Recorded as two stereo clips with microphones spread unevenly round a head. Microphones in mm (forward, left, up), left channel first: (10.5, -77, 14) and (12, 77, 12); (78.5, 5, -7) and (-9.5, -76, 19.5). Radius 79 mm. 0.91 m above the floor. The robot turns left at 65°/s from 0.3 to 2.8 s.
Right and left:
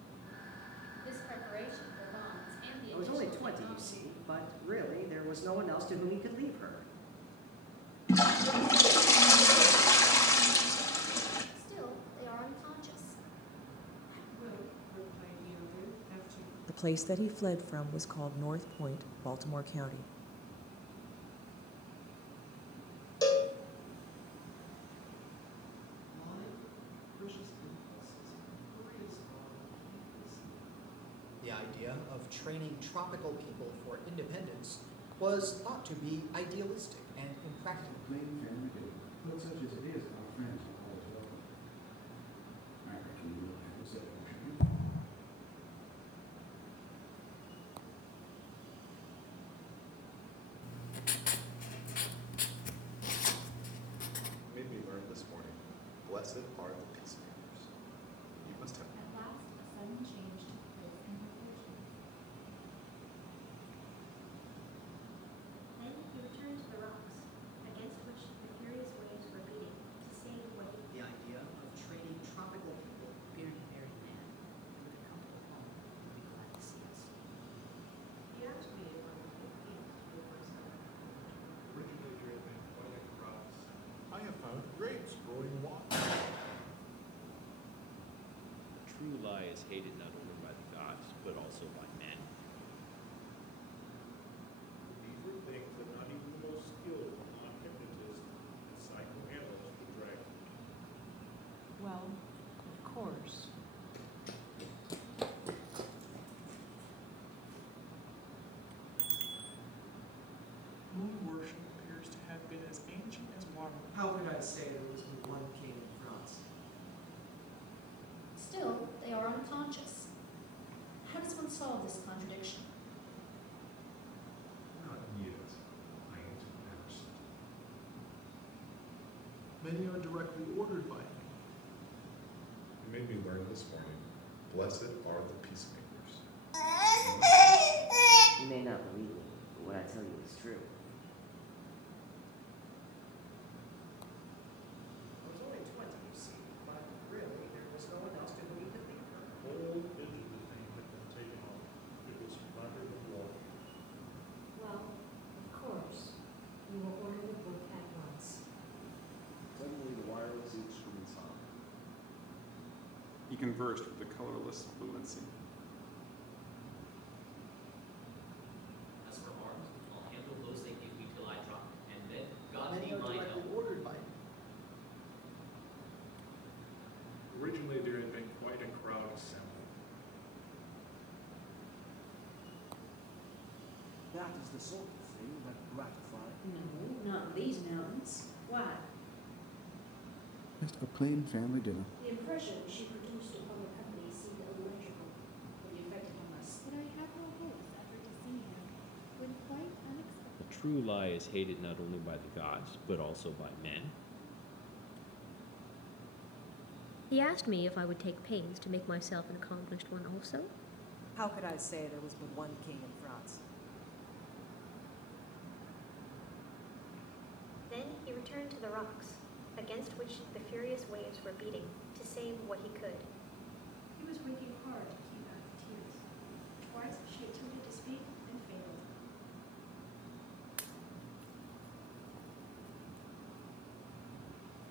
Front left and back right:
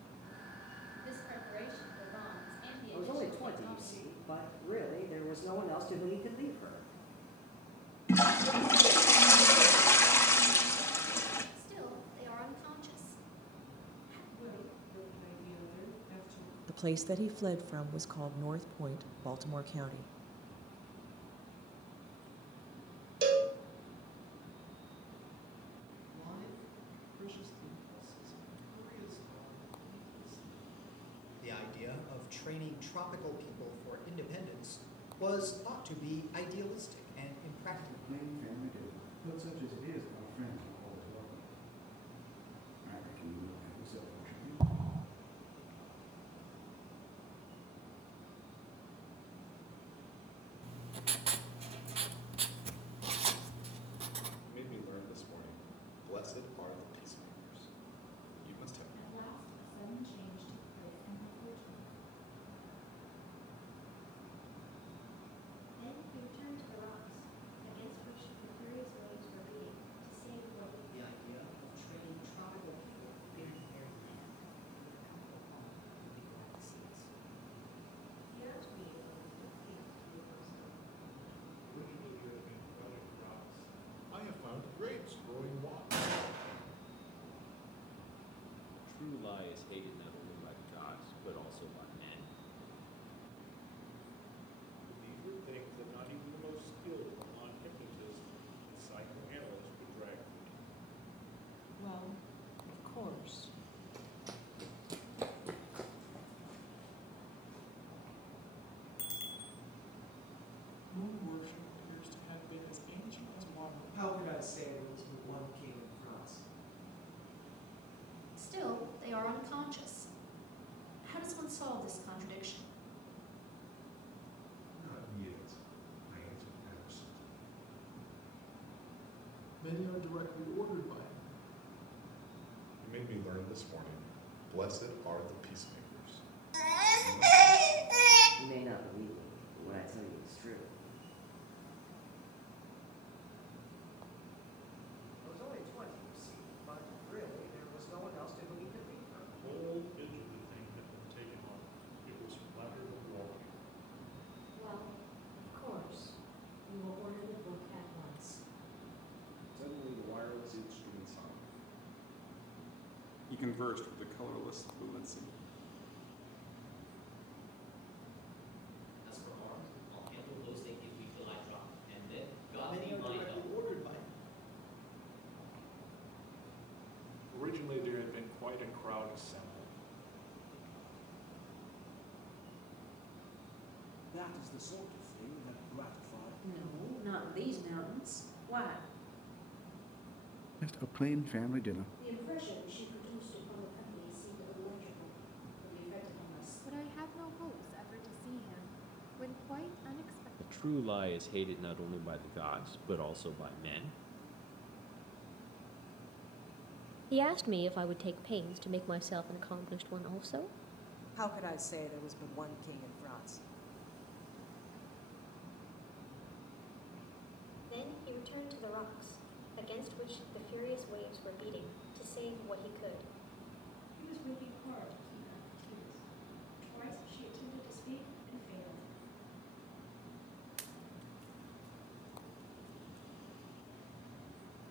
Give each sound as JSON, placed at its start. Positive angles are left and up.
{"t": 1.0, "sound": "a woman speaking", "azimuth_deg": -150, "distance_m": 5.0}
{"t": 2.9, "sound": "a man speaking", "azimuth_deg": 90, "distance_m": 1.8}
{"t": 8.1, "sound": "a toilet flushing", "azimuth_deg": -20, "distance_m": 1.7}
{"t": 11.6, "sound": "a woman speaking", "azimuth_deg": -160, "distance_m": 4.0}
{"t": 14.3, "sound": "a woman speaking", "azimuth_deg": 60, "distance_m": 7.5}
{"t": 16.7, "sound": "a woman speaking", "azimuth_deg": -110, "distance_m": 0.7}
{"t": 23.2, "sound": "a cowbell", "azimuth_deg": -160, "distance_m": 2.0}
{"t": 26.1, "sound": "a man speaking", "azimuth_deg": -140, "distance_m": 6.0}
{"t": 31.4, "sound": "a man speaking", "azimuth_deg": 30, "distance_m": 3.0}
{"t": 37.7, "sound": "a man speaking", "azimuth_deg": -150, "distance_m": 6.5}
{"t": 44.6, "sound": "an explosion", "azimuth_deg": -95, "distance_m": 0.6}
{"t": 50.6, "sound": "writing", "azimuth_deg": -105, "distance_m": 1.2}
{"t": 54.5, "sound": "a man speaking", "azimuth_deg": 20, "distance_m": 3.0}
{"t": 59.0, "sound": "a woman speaking", "azimuth_deg": 55, "distance_m": 8.5}
{"t": 65.8, "sound": "a woman speaking", "azimuth_deg": 80, "distance_m": 9.0}
{"t": 70.9, "sound": "a man speaking", "azimuth_deg": 75, "distance_m": 9.5}
{"t": 73.2, "sound": "a man speaking", "azimuth_deg": 75, "distance_m": 3.0}
{"t": 78.3, "sound": "a woman speaking", "azimuth_deg": 75, "distance_m": 8.0}
{"t": 81.7, "sound": "a man speaking", "azimuth_deg": 85, "distance_m": 8.0}
{"t": 84.1, "sound": "a man speaking", "azimuth_deg": 165, "distance_m": 2.5}
{"t": 85.9, "sound": "a gunshot", "azimuth_deg": -150, "distance_m": 5.0}
{"t": 88.8, "sound": "a man speaking", "azimuth_deg": 75, "distance_m": 1.3}
{"t": 94.9, "sound": "a man speaking", "azimuth_deg": -120, "distance_m": 3.5}
{"t": 101.8, "sound": "a woman speaking", "azimuth_deg": 10, "distance_m": 2.5}
{"t": 103.9, "sound": "running footsteps", "azimuth_deg": -90, "distance_m": 1.9}
{"t": 109.0, "sound": "a bicycle bell", "azimuth_deg": 70, "distance_m": 4.5}
{"t": 110.9, "sound": "a woman speaking", "azimuth_deg": 5, "distance_m": 3.5}
{"t": 113.9, "sound": "a woman speaking", "azimuth_deg": 85, "distance_m": 7.5}
{"t": 118.4, "sound": "a woman speaking", "azimuth_deg": -155, "distance_m": 5.0}
{"t": 124.7, "sound": "a man speaking", "azimuth_deg": -175, "distance_m": 8.5}
{"t": 129.6, "sound": "a man speaking", "azimuth_deg": 0, "distance_m": 3.5}
{"t": 132.8, "sound": "a man speaking", "azimuth_deg": -125, "distance_m": 3.5}
{"t": 136.5, "sound": "a baby crying", "azimuth_deg": -160, "distance_m": 1.3}
{"t": 138.4, "sound": "a man speaking", "azimuth_deg": -175, "distance_m": 1.8}
{"t": 145.2, "sound": "a man speaking", "azimuth_deg": 130, "distance_m": 5.0}
{"t": 149.3, "sound": "a man speaking", "azimuth_deg": -160, "distance_m": 4.5}
{"t": 154.6, "sound": "a woman speaking", "azimuth_deg": 165, "distance_m": 4.0}
{"t": 159.6, "sound": "a man speaking", "azimuth_deg": -155, "distance_m": 1.7}
{"t": 163.3, "sound": "a man speaking", "azimuth_deg": 5, "distance_m": 1.8}
{"t": 169.0, "sound": "a man speaking", "azimuth_deg": 55, "distance_m": 8.5}
{"t": 172.7, "sound": "a man speaking", "azimuth_deg": 25, "distance_m": 2.5}
{"t": 177.3, "sound": "a man speaking", "azimuth_deg": -100, "distance_m": 3.0}
{"t": 184.1, "sound": "a man speaking", "azimuth_deg": 15, "distance_m": 2.0}
{"t": 186.4, "sound": "a woman speaking", "azimuth_deg": -140, "distance_m": 2.5}
{"t": 190.6, "sound": "a man speaking", "azimuth_deg": -30, "distance_m": 0.7}
{"t": 192.0, "sound": "a woman speaking", "azimuth_deg": 50, "distance_m": 4.0}
{"t": 196.7, "sound": "a woman speaking", "azimuth_deg": -45, "distance_m": 1.9}
{"t": 200.4, "sound": "a man speaking", "azimuth_deg": -100, "distance_m": 0.6}
{"t": 207.1, "sound": "a woman speaking", "azimuth_deg": -90, "distance_m": 0.6}
{"t": 211.2, "sound": "a woman speaking", "azimuth_deg": -15, "distance_m": 1.6}
{"t": 217.7, "sound": "a woman speaking", "azimuth_deg": 5, "distance_m": 3.0}
{"t": 224.0, "sound": "a woman speaking", "azimuth_deg": 70, "distance_m": 8.5}
{"t": 230.6, "sound": "a pop", "azimuth_deg": 170, "distance_m": 1.1}